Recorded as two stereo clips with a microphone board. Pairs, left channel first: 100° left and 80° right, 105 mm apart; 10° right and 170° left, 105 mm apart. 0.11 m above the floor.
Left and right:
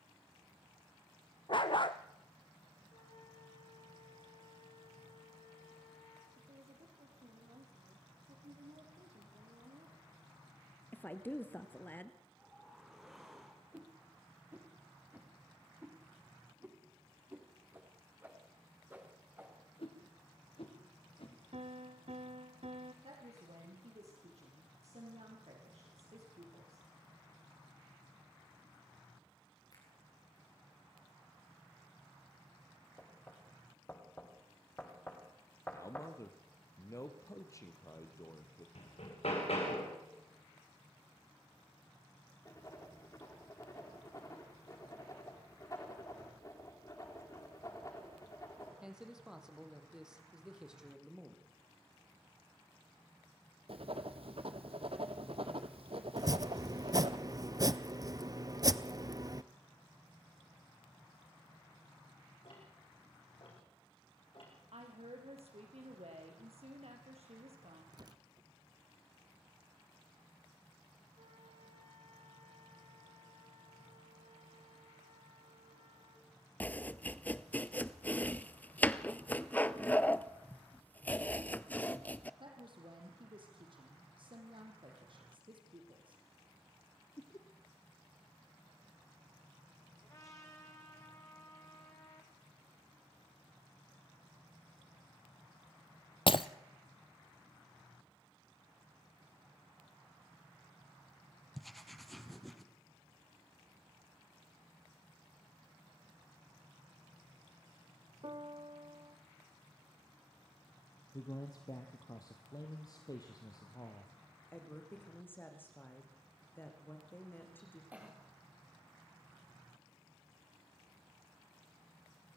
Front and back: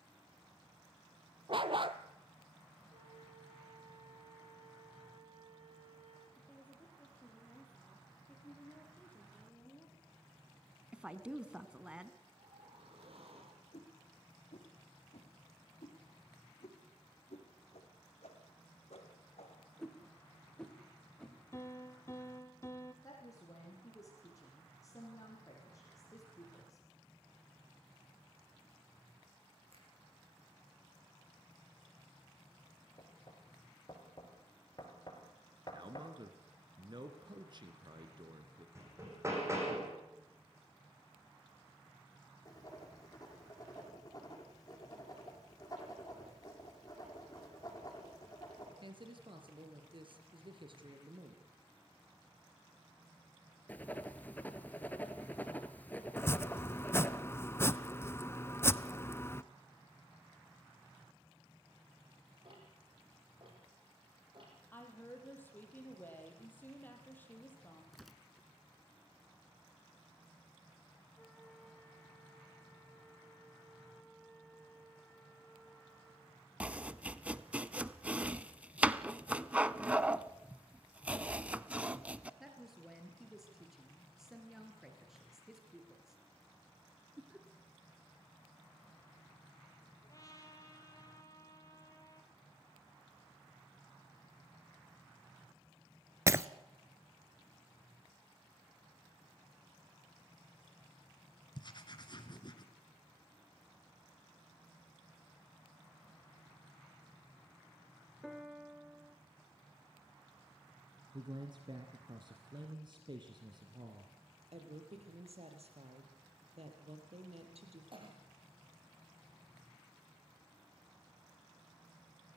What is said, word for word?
If I do, thought the lad. That was when he was teaching some young practitioners, his pupils. I'm out of no poaching, cried Dorothy. Hence it is possible that this is the history of the moon. I heard her sweeping away, and soon after she was gone, when he was teaching some young crayfishes, his pupils. He glanced back across the flaming spaciousness of hall. Edward becoming satisfied that what they meant to do.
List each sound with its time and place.
1.5 s a dog barking: 135° left, 1.0 m
2.9 s a flute: 135° left, 7 m
6.4 s a woman speaking: 85° right, 4 m
10.9 s a woman speaking: 105° left, 1.3 m
12.3 s a whoosh: 165° right, 4 m
13.7 s a whoosh: 10° right, 4 m
19.8 s a whoosh: 70° left, 4 m
21.5 s a piano: 75° right, 1.3 m
23.0 s a woman speaking: 70° right, 6 m
29.7 s a finger snap: 150° left, 8 m
33.0 s knocking: 30° left, 3.5 m
35.7 s a man speaking: 145° left, 2 m
38.8 s hammering: 105° left, 6.5 m
42.5 s writing: 45° left, 6.5 m
48.8 s a man speaking: 160° right, 3.5 m
53.7 s writing: 85° right, 1.2 m
56.2 s chopping: 65° right, 0.6 m
62.4 s ticking: 135° left, 7 m
64.7 s a woman speaking: 85° right, 5 m
67.9 s tearing paper: 100° right, 1.2 m
71.2 s a flute: 95° right, 4.5 m
76.6 s chopping: 120° left, 0.6 m
82.4 s a woman speaking: 105° right, 3.5 m
87.2 s laughter: 100° left, 1.3 m
90.0 s a trumpet: 45° left, 3.5 m
96.3 s breaking glass: 110° left, 0.7 m
101.5 s writing: 10° left, 2.5 m
108.2 s a piano: 105° right, 1.5 m
111.1 s a man speaking: 140° left, 2 m
114.5 s a woman speaking: 170° left, 4.5 m
117.9 s a cough: 155° right, 6.5 m